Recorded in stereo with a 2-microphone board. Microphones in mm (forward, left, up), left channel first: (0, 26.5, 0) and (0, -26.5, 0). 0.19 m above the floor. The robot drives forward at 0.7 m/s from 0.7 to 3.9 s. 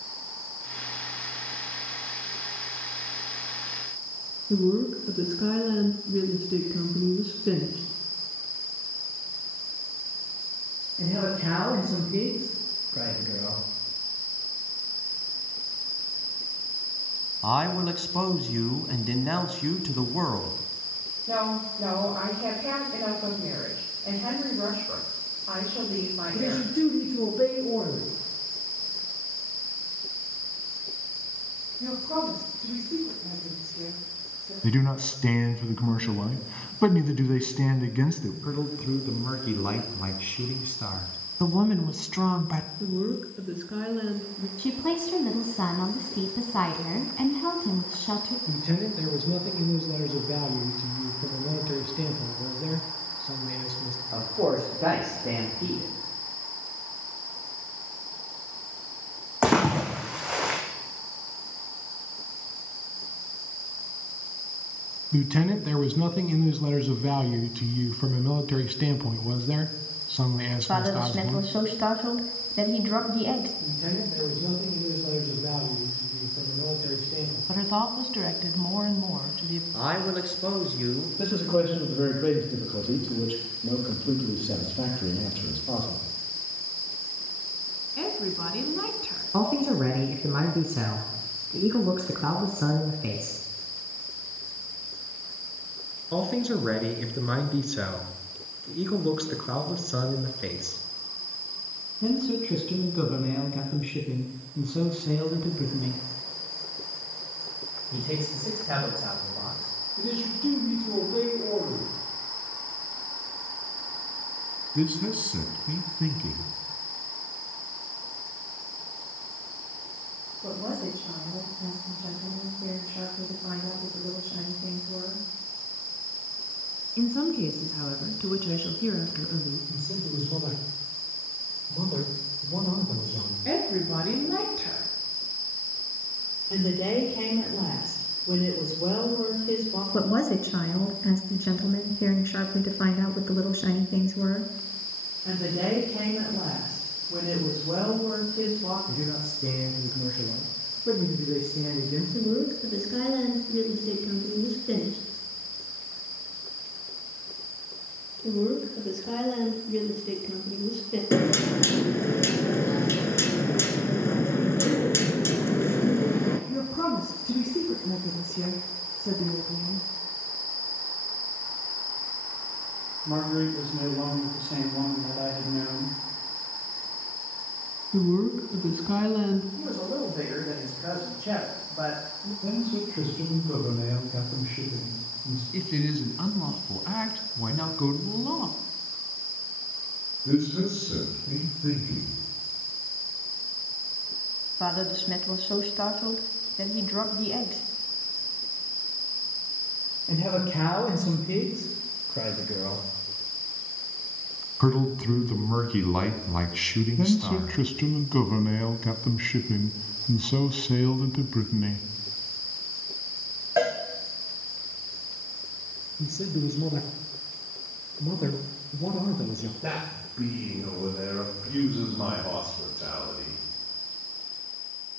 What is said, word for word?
The work of the Skyland Real Estate Company was finished. "And have a cow and some pigs?" cried the girl. "I will expose you and denounce you to the world." "No, no, I have had enough of marriage. And Henry Rushbrook, I shall leave my heir." "It is your duty to obey orders." "You have promised to be secret, my good Skip." They do not stand for the commercial life, but neither do they stand against it. Hurtled through the murky light like shooting stars. The woman was strong, but the work of the Skyland. She placed her little son on the seat beside her and held him with sheltered. "Lieutenant, there was nothing in those letters of value to you from a military standpoint, was there?" Suddenly asked Mister Of course, dice stampeded. "Lieutenant, there was nothing in those letters of value to you from a military standpoint, was there?" suddenly asked Father Mister Schmidt was so startled that he dropped the eggs. "Lieutenant, there was nothing in those letters of value to you from a military standpoint." But her thought was directed more and more to the... "I will expose you." This is a question of the very greatest difficulty, to which no completely satisfactory answer is possible. Everybody liked her. All things are ready if it might be so. The eagle looks the cloudless sun in the face. All things are ready if the mind be so. The eagle looks the cloudless sun in the face. Then Sir Tristram and Gouvernail got them shipping, and so sailed into Brittany. He takes the six tablets out of the box. "It is your duty to obey orders." This has set me thinking. "What was it, child?" asked the gentleman, very sharply to find out what the little shiny things were. In some cases, however, to which I shall hereafter allude, he said to his mother, "Mother, what are those young?" Everybody liked her. And the day came at last, when it was well worth his while. "What was it, child?" asked the gentleman, peering sharply to find out what the little shiny things were. And the day came at last, when it was well worth his while. They do not stand for the commercial life, but neither do they stand against the work of the Skyland Real Estate Company was finished. The work of the Skyland Real Estate Company was finished. "You have promised to be secret, my good monsieur," said the old man. Marguerite was no longer the same woman that I had known. The work of the Skyland. He was a little bigger than his cousin Cheddar, but... Then Sir Tristram and Gouvernail got them shipping. If it is an unlawful act, why not go to the law? This has set me thinking. Father De Smet was so startled that he dropped the eggs. "And have a cow and some pigs?" cried the girl. Hurtled through the murky light like shooting then stars. Then Sir Tristram and Gouvernail got them shipping, and so sailed into Brittany. He said to his mother, "Mother, what are those young?" "That being over there abuses my hospitality."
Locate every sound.
4.5 s a woman speaking: 25° right (ahead or behind), 1.7 m
11.0 s a man speaking: 45° right (ahead or behind), 3.5 m
17.4 s a man speaking: centre (ahead or behind), 1.1 m
21.3 s a woman speaking: 60° right (ahead or behind), 8 m
26.3 s a man speaking: 50° left (ahead or behind), 3 m
31.8 s a woman speaking: 80° right, 8.5 m
34.6 s a man speaking: 25° left (ahead or behind), 1.1 m
38.4 s a man speaking: 40° left (ahead or behind), 2.0 m
41.4 s a woman speaking: 5° right (ahead or behind), 1.2 m
42.8 s a woman speaking: 25° right (ahead or behind), 2 m
44.6 s a woman speaking: 30° left (ahead or behind), 1.3 m
48.5 s a man speaking: 5° left (ahead or behind), 3 m
54.1 s a man speaking: 80° right, 7.5 m
59.4 s a splash: 15° right (ahead or behind), 4 m
65.1 s a man speaking: 20° right (ahead or behind), 1.0 m
70.7 s a woman speaking: 30° right (ahead or behind), 1.8 m
73.6 s a man speaking: 65° right (ahead or behind), 8 m
77.5 s a woman speaking: 25° right (ahead or behind), 1.3 m
79.7 s a man speaking: 20° right (ahead or behind), 2.5 m
81.2 s a man speaking: 20° left (ahead or behind), 4.5 m
88.0 s a woman speaking: 15° left (ahead or behind), 2.5 m
89.3 s a man speaking: 45° right (ahead or behind), 1.7 m
96.1 s a man speaking: 10° right (ahead or behind), 2.5 m
102.0 s a man speaking: 10° left (ahead or behind), 2 m
107.9 s a man speaking: 40° right (ahead or behind), 9.5 m
110.0 s a man speaking: 5° right (ahead or behind), 7 m
114.8 s a man speaking: 30° right (ahead or behind), 1.5 m
120.4 s a woman speaking: 75° right (ahead or behind), 7 m
127.0 s a woman speaking: 50° left (ahead or behind), 1.9 m
129.7 s a man speaking: 50° left (ahead or behind), 6 m
133.4 s a woman speaking: 10° left (ahead or behind), 3.5 m
136.5 s a woman speaking: 60° left (ahead or behind), 5 m
139.9 s a woman speaking: 60° left (ahead or behind), 2 m
145.2 s a woman speaking: 70° right (ahead or behind), 8.5 m
148.9 s a man speaking: 30° left (ahead or behind), 2.5 m
152.1 s a woman speaking: centre (ahead or behind), 3 m
158.2 s a woman speaking: 10° left (ahead or behind), 5 m
161.1 s knocking: 55° left (ahead or behind), 1.4 m
166.5 s a woman speaking: 55° left (ahead or behind), 2 m
173.1 s a man speaking: 30° right (ahead or behind), 6 m
177.9 s a woman speaking: 30° right (ahead or behind), 1.4 m
179.6 s a man speaking: 55° right (ahead or behind), 9.5 m
182.4 s a man speaking: 35° right (ahead or behind), 8 m
185.5 s a woman speaking: 10° left (ahead or behind), 1.6 m
190.2 s a man speaking: 70° right (ahead or behind), 9.5 m
194.6 s a woman speaking: 20° left (ahead or behind), 1.4 m
200.1 s a man speaking: 60° left (ahead or behind), 4 m
204.6 s a man speaking: 5° left (ahead or behind), 1.4 m
207.0 s a man speaking: 10° left (ahead or behind), 1.0 m
213.6 s a cowbell: 70° right (ahead or behind), 5.5 m
216.0 s a man speaking: 65° left (ahead or behind), 2.5 m
219.6 s a man speaking: 25° right (ahead or behind), 7.5 m